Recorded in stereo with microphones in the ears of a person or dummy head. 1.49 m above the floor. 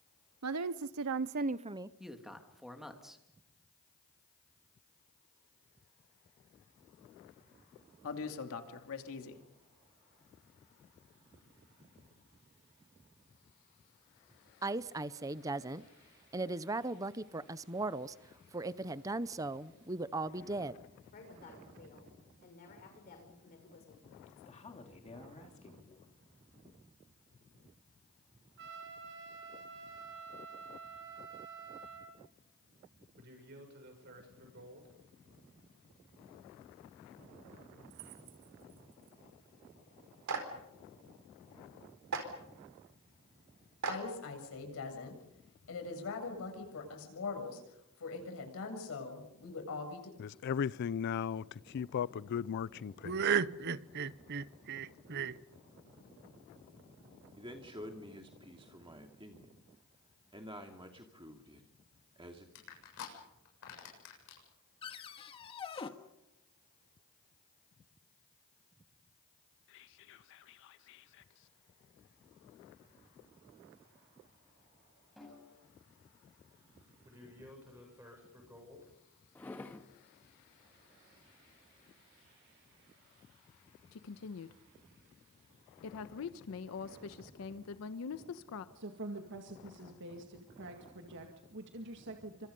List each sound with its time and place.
0.4 s a woman speaking: 80° right, 0.9 m; by 1.9 s 15° right (ahead or behind), 0.8 m
2.0 s a man speaking: centre (ahead or behind), 2.5 m
8.0 s a man speaking: 75° left (ahead or behind), 3 m
14.6 s a woman speaking: 20° right (ahead or behind), 0.6 m
21.1 s a woman speaking: 45° left (ahead or behind), 6.5 m
24.3 s a woman speaking: 30° left (ahead or behind), 3 m
28.6 s a trumpet: 65° right (ahead or behind), 3.5 m
33.2 s a man speaking: 55° right (ahead or behind), 7.5 m
37.9 s keys jangling: 50° right (ahead or behind), 5 m
40.3 s a clap: 85° right, 4 m
43.9 s a woman speaking: 75° left (ahead or behind), 8 m
50.2 s a man speaking: 55° left (ahead or behind), 0.6 m
53.0 s laughter: 55° right (ahead or behind), 0.8 m
57.4 s a man speaking: 20° right (ahead or behind), 2.5 m
62.5 s crushing: 75° left (ahead or behind), 7 m
64.8 s a cupboard door: 25° left (ahead or behind), 1.6 m
69.7 s whispering: 65° left (ahead or behind), 2 m
75.2 s a snare drum: centre (ahead or behind), 9.5 m
77.0 s a man speaking: 10° right (ahead or behind), 7.5 m
79.3 s a drawer: 10° left (ahead or behind), 1.4 m
83.9 s a woman speaking: 75° left (ahead or behind), 1.1 m
88.8 s a woman speaking: 65° right (ahead or behind), 2.0 m